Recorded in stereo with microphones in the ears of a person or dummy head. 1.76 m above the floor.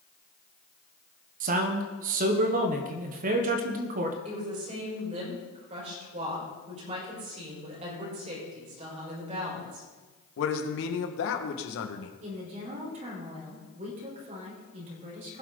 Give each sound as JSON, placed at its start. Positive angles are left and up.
{"t": 1.4, "sound": "a man speaking", "side_deg": -45, "distance_m": 1.3}
{"t": 4.2, "sound": "a woman speaking", "side_deg": -35, "distance_m": 6.0}
{"t": 10.4, "sound": "a man speaking", "side_deg": 80, "distance_m": 1.9}
{"t": 12.2, "sound": "a woman speaking", "side_deg": -40, "distance_m": 4.5}